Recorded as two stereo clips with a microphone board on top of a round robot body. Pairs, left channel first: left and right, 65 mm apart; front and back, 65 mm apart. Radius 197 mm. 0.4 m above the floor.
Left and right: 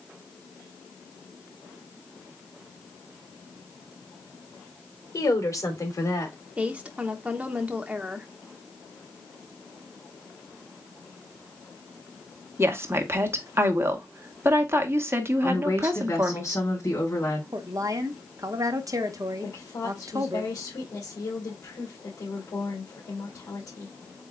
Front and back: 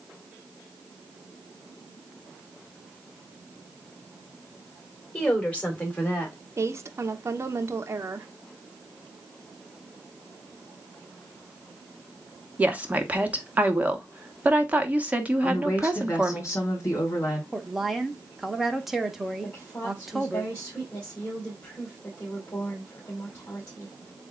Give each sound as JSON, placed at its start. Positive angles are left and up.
{"t": 5.1, "sound": "a woman speaking", "azimuth_deg": 70, "distance_m": 2.5}
{"t": 6.6, "sound": "a woman speaking", "azimuth_deg": -155, "distance_m": 1.2}
{"t": 12.6, "sound": "a woman speaking", "azimuth_deg": -120, "distance_m": 1.6}
{"t": 15.4, "sound": "a woman speaking", "azimuth_deg": 45, "distance_m": 3.5}
{"t": 17.5, "sound": "a woman speaking", "azimuth_deg": -95, "distance_m": 1.5}
{"t": 19.4, "sound": "a woman speaking", "azimuth_deg": 60, "distance_m": 3.0}